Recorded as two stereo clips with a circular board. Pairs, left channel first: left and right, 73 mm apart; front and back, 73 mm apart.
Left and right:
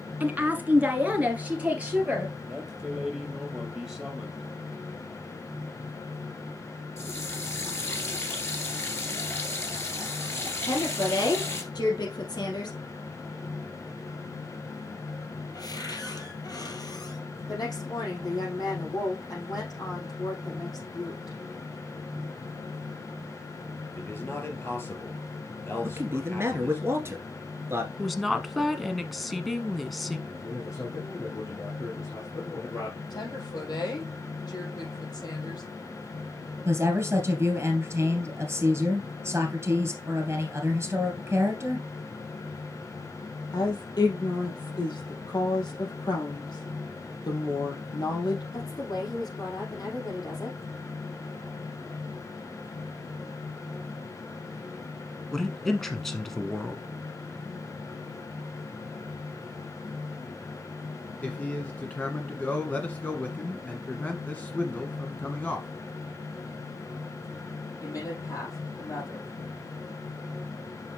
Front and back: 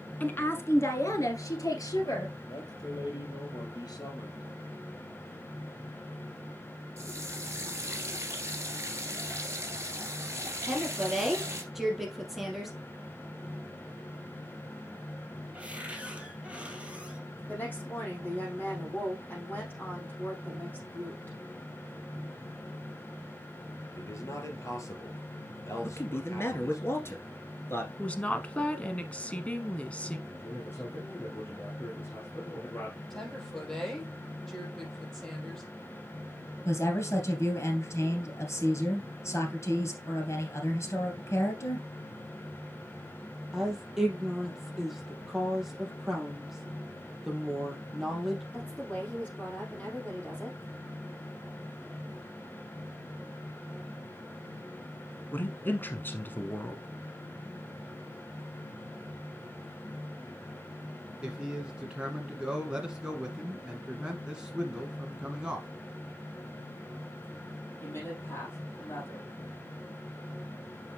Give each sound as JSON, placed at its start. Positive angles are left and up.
{"t": 0.2, "sound": "a woman speaking", "azimuth_deg": -45, "distance_m": 1.5}
{"t": 2.4, "sound": "a man speaking", "azimuth_deg": -5, "distance_m": 4.5}
{"t": 7.0, "sound": "a running tap", "azimuth_deg": 135, "distance_m": 1.9}
{"t": 10.6, "sound": "a woman speaking", "azimuth_deg": 95, "distance_m": 3.0}
{"t": 15.5, "sound": "a cupboard door", "azimuth_deg": 110, "distance_m": 2.0}
{"t": 17.5, "sound": "a woman speaking", "azimuth_deg": 60, "distance_m": 5.5}
{"t": 23.9, "sound": "a man speaking", "azimuth_deg": 35, "distance_m": 3.0}
{"t": 25.8, "sound": "a man speaking", "azimuth_deg": -45, "distance_m": 2.0}
{"t": 28.0, "sound": "a woman speaking", "azimuth_deg": 0, "distance_m": 1.0}
{"t": 30.3, "sound": "a man speaking", "azimuth_deg": 55, "distance_m": 2.5}
{"t": 33.1, "sound": "a woman speaking", "azimuth_deg": 85, "distance_m": 5.0}
{"t": 36.6, "sound": "a woman speaking", "azimuth_deg": -40, "distance_m": 3.0}
{"t": 43.5, "sound": "a woman speaking", "azimuth_deg": 95, "distance_m": 3.5}
{"t": 48.5, "sound": "a woman speaking", "azimuth_deg": 70, "distance_m": 5.5}
{"t": 55.3, "sound": "a man speaking", "azimuth_deg": 10, "distance_m": 1.1}
{"t": 61.2, "sound": "a man speaking", "azimuth_deg": 120, "distance_m": 1.4}
{"t": 67.8, "sound": "a woman speaking", "azimuth_deg": 55, "distance_m": 5.0}